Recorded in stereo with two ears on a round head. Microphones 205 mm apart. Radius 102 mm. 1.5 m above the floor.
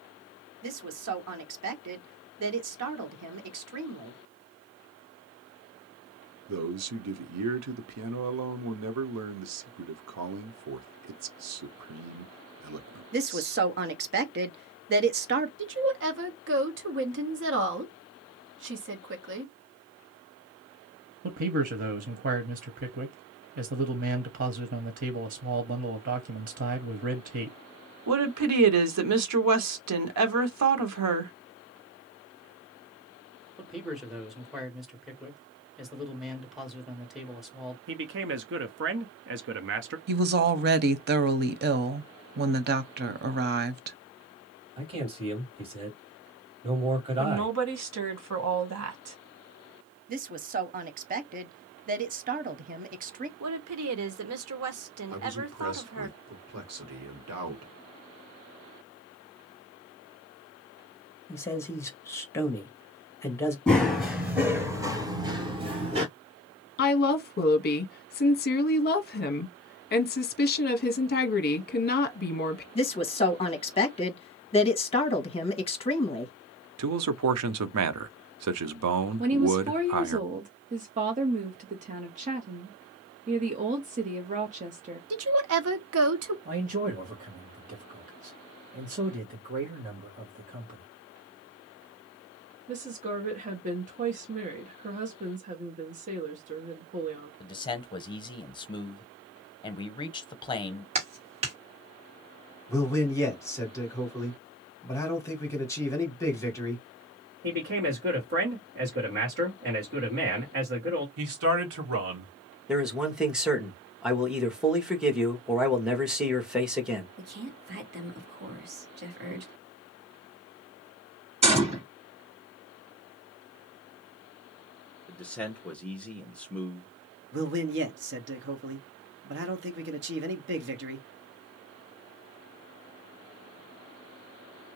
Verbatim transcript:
This was so unexpected that it startled him extremely. Those who give ear to the piano alone will never learn the secret of calling forth its supreme eloquence. This was so unexpected that it startled... Did you ever go to Winton's at all? She said quickly. What papers are those? Inquired Mister Pickwick, as the little man deposited on the table a small bundle of documents tied with red tape. What a pity it is that Mister Weston ever thought of her. What papers are those? Inquired Mister Pickwick, as the little man deposited on the table a small... He became as good a friend, as good a master. He was already thoroughly ill when the doctor arrived. I can't see him, he said. No more could I. Nobody stirred for all that. This was so unexpected that it startled him extremely. What a pity it is that Mister Weston ever thought of her. I was impressed with perplexity and doubt. He says he's stony and doesn't... I love Willoughby, sincerely love him, and suspicion of his integrity cannot be more... This was so unexpected that it startled him extremely. Tools are portions of matter, such as bone, wood, When he was wood, four years iron. old, his father moved to the town of Chatham, near the old city of Rochester. Did you not ever go to... I enjoyed overcoming the difficulties, and so did the greater number of the company. Missus Garbutt had been twice married, her husbands having been sailors during Napoleon. The descent was easy and smooth, and we reached the plain. We'll win yet, said Dick hopefully, but I don't think we can achieve any big victory. He became as good a friend, as good a master, and as good a man as the good old... He started to run. There is one thing certain. I will either fully forgive you, or I will never see your face again. We can't fight them, of course, Jeff urged. The descent was easy and smooth. We'll win yet, said Dick hopefully, but I don't think we can achieve any big victory.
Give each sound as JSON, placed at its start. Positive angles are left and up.
{"t": 0.6, "sound": "a woman speaking", "side_deg": -75, "distance_m": 1.0}
{"t": 6.5, "sound": "a man speaking", "side_deg": -80, "distance_m": 0.7}
{"t": 13.1, "sound": "a woman speaking", "side_deg": -45, "distance_m": 0.9}
{"t": 15.6, "sound": "a woman speaking", "side_deg": -55, "distance_m": 1.2}
{"t": 21.2, "sound": "a man speaking", "side_deg": -55, "distance_m": 0.9}
{"t": 28.1, "sound": "a woman speaking", "side_deg": -80, "distance_m": 0.9}
{"t": 33.6, "sound": "a man speaking", "side_deg": 0, "distance_m": 1.3}
{"t": 37.9, "sound": "a man speaking", "side_deg": -55, "distance_m": 0.6}
{"t": 40.1, "sound": "a woman speaking", "side_deg": -45, "distance_m": 0.7}
{"t": 44.8, "sound": "a man speaking", "side_deg": -25, "distance_m": 1.9}
{"t": 47.2, "sound": "a woman speaking", "side_deg": -80, "distance_m": 1.6}
{"t": 50.1, "sound": "a woman speaking", "side_deg": -35, "distance_m": 0.7}
{"t": 53.4, "sound": "a woman speaking", "side_deg": -75, "distance_m": 0.8}
{"t": 55.1, "sound": "a man speaking", "side_deg": -75, "distance_m": 1.4}
{"t": 61.3, "sound": "a man speaking", "side_deg": 10, "distance_m": 1.0}
{"t": 63.7, "sound": "running footsteps", "side_deg": 5, "distance_m": 1.5}
{"t": 66.8, "sound": "a woman speaking", "side_deg": 45, "distance_m": 0.8}
{"t": 72.8, "sound": "a woman speaking", "side_deg": 25, "distance_m": 1.1}
{"t": 76.8, "sound": "a man speaking", "side_deg": -75, "distance_m": 0.6}
{"t": 79.2, "sound": "a woman speaking", "side_deg": -35, "distance_m": 0.6}
{"t": 85.1, "sound": "a woman speaking", "side_deg": -65, "distance_m": 0.8}
{"t": 86.5, "sound": "a man speaking", "side_deg": -35, "distance_m": 1.3}
{"t": 92.7, "sound": "a woman speaking", "side_deg": -35, "distance_m": 1.1}
{"t": 97.4, "sound": "a man speaking", "side_deg": 20, "distance_m": 0.7}
{"t": 101.0, "sound": "a clap", "side_deg": -30, "distance_m": 2.0}
{"t": 102.7, "sound": "a man speaking", "side_deg": 15, "distance_m": 1.5}
{"t": 107.4, "sound": "a man speaking", "side_deg": -45, "distance_m": 1.7}
{"t": 111.2, "sound": "a man speaking", "side_deg": -65, "distance_m": 1.6}
{"t": 112.7, "sound": "a man speaking", "side_deg": -5, "distance_m": 1.2}
{"t": 117.2, "sound": "a woman speaking", "side_deg": -45, "distance_m": 1.5}
{"t": 121.4, "sound": "a gunshot", "side_deg": -30, "distance_m": 2.0}
{"t": 125.1, "sound": "a man speaking", "side_deg": 5, "distance_m": 0.9}
{"t": 127.3, "sound": "a man speaking", "side_deg": -50, "distance_m": 0.9}